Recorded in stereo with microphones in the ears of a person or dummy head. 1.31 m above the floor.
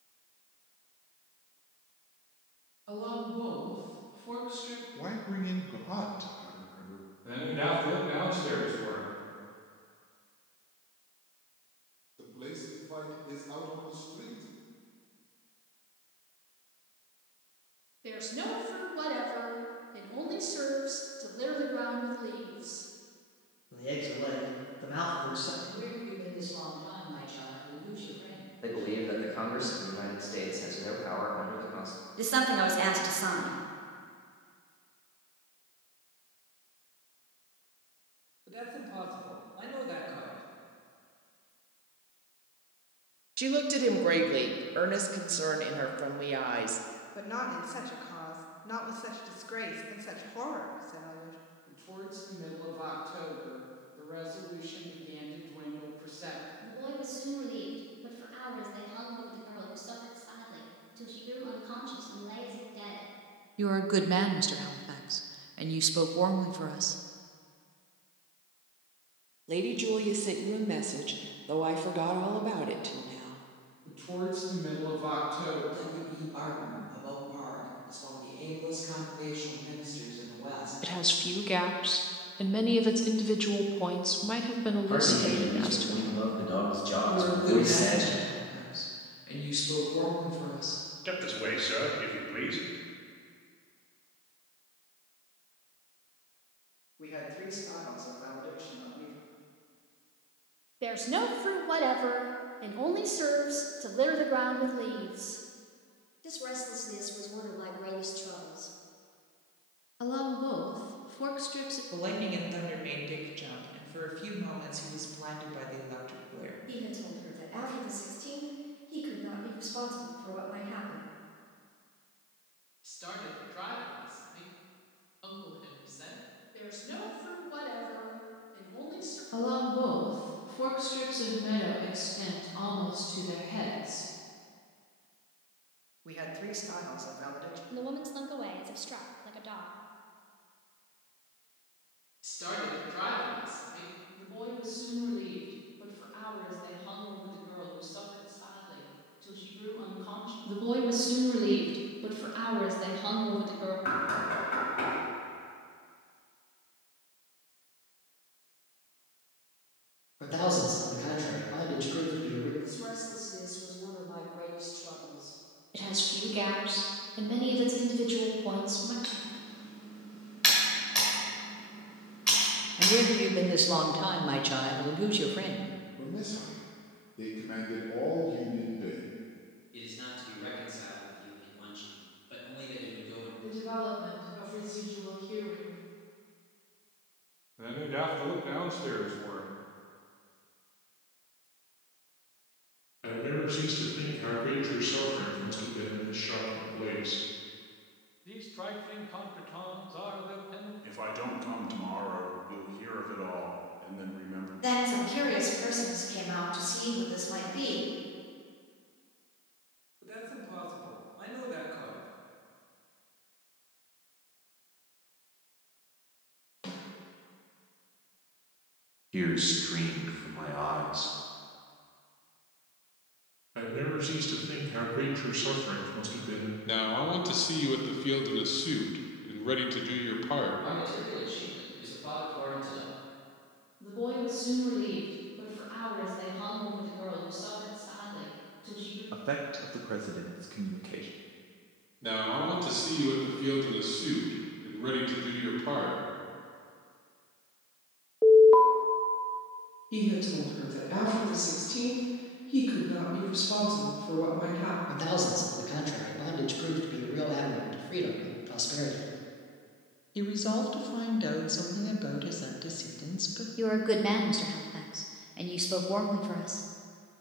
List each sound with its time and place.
2.9 s a woman speaking: 70° right (ahead or behind), 2 m; by 4.8 s centre (ahead or behind), 2.5 m
5.0 s a man speaking: 15° left (ahead or behind), 1.0 m
7.2 s a man speaking: 10° right (ahead or behind), 2.5 m
12.2 s a man speaking: 30° right (ahead or behind), 1.9 m
18.0 s a woman speaking: 65° right (ahead or behind), 1.5 m
23.7 s a man speaking: 55° left (ahead or behind), 1.2 m
25.6 s a man speaking: 65° right (ahead or behind), 2 m
28.6 s a man speaking: 15° left (ahead or behind), 1.4 m
32.2 s a woman speaking: 65° right (ahead or behind), 1.1 m
38.5 s a man speaking: 25° right (ahead or behind), 1.9 m
43.4 s a woman speaking: 45° right (ahead or behind), 0.5 m
47.1 s a woman speaking: 20° left (ahead or behind), 0.8 m
51.7 s a woman speaking: 10° right (ahead or behind), 1.9 m
56.6 s a woman speaking: 70° right (ahead or behind), 1.2 m
63.6 s a woman speaking: 75° right (ahead or behind), 0.5 m
69.5 s a woman speaking: 35° right (ahead or behind), 0.5 m
73.8 s a woman speaking: 35° right (ahead or behind), 3 m
75.7 s a woman speaking: 20° right (ahead or behind), 2.5 m
80.8 s a woman speaking: 5° left (ahead or behind), 0.5 m
84.9 s a man speaking: 30° left (ahead or behind), 1.2 m
87.1 s a woman speaking: 70° left (ahead or behind), 2.5 m
91.0 s a man speaking: 5° right (ahead or behind), 1.5 m
97.0 s a man speaking: 55° left (ahead or behind), 2 m
100.8 s a woman speaking: 35° right (ahead or behind), 0.6 m
106.2 s a woman speaking: 45° left (ahead or behind), 1.1 m
110.0 s a woman speaking: 65° left (ahead or behind), 0.6 m
111.9 s a woman speaking: 40° right (ahead or behind), 1.5 m
116.7 s a woman speaking: 45° right (ahead or behind), 1.6 m
122.8 s a woman speaking: 5° left (ahead or behind), 2 m
126.5 s a woman speaking: 80° left, 2.5 m
129.3 s a woman speaking: 80° left, 1.0 m
136.1 s a man speaking: 80° right, 1.2 m
137.7 s a woman speaking: 30° right (ahead or behind), 0.7 m
142.2 s a woman speaking: 80° left, 2 m
144.1 s a woman speaking: 25° left (ahead or behind), 2 m
150.4 s a woman speaking: 30° right (ahead or behind), 1.7 m
153.8 s knocking: 55° left (ahead or behind), 2.5 m
160.2 s a man speaking: 45° left (ahead or behind), 1.8 m
162.6 s a woman speaking: 20° left (ahead or behind), 1.8 m
165.7 s a woman speaking: 30° right (ahead or behind), 1.4 m
169.0 s typing on a keyboard: 10° left (ahead or behind), 1.7 m
172.8 s a man speaking: 15° right (ahead or behind), 0.6 m
176.0 s a man speaking: 35° left (ahead or behind), 0.9 m
179.7 s a man speaking: 45° left (ahead or behind), 2.5 m
183.4 s a woman speaking: 45° left (ahead or behind), 2 m
187.6 s a man speaking: 10° right (ahead or behind), 1.1 m
193.0 s a man speaking: 65° left (ahead or behind), 2 m
198.2 s a man speaking: 10° left (ahead or behind), 1.2 m
200.8 s a man speaking: 25° right (ahead or behind), 1.1 m
204.6 s a woman speaking: 70° left (ahead or behind), 2.5 m
210.0 s a man speaking: 65° right (ahead or behind), 2 m
216.6 s a snare drum: 35° left (ahead or behind), 1.8 m
219.1 s a man speaking: 5° right (ahead or behind), 1.1 m
223.6 s a man speaking: 65° right (ahead or behind), 1.4 m
226.7 s a man speaking: 35° left (ahead or behind), 0.8 m
230.6 s a man speaking: 30° left (ahead or behind), 2.5 m
233.8 s a woman speaking: 15° left (ahead or behind), 2.0 m
239.1 s a man speaking: 70° right (ahead or behind), 0.5 m
242.0 s a man speaking: 25° right (ahead or behind), 1.7 m
248.2 s an alarm: 5° left (ahead or behind), 0.6 m
249.9 s a woman speaking: 45° left (ahead or behind), 1.5 m
254.9 s a man speaking: 40° left (ahead or behind), 1.4 m
260.1 s a woman speaking: 25° left (ahead or behind), 0.8 m
263.6 s a woman speaking: 5° right (ahead or behind), 0.7 m